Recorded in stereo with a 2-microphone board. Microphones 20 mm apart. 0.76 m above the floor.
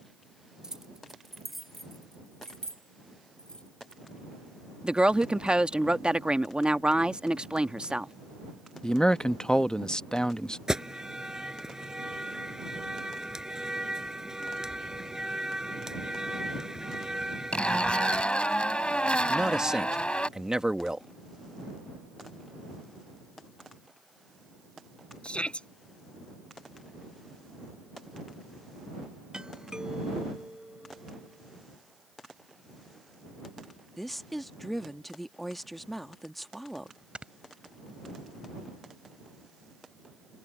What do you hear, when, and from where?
0.6 s keys jangling: 40° right (ahead or behind); by 4.0 s 55° left (ahead or behind)
4.8 s a woman speaking: 60° right (ahead or behind)
8.8 s a man speaking: 45° left (ahead or behind)
10.7 s an alarm: 30° right (ahead or behind)
17.5 s a zipper: 75° left (ahead or behind)
19.3 s a man speaking: 40° right (ahead or behind)
25.2 s a shout: 75° left (ahead or behind)
29.3 s a doorbell: 45° right (ahead or behind)
34.0 s a woman speaking: 5° left (ahead or behind)
37.1 s snoring: 75° right (ahead or behind)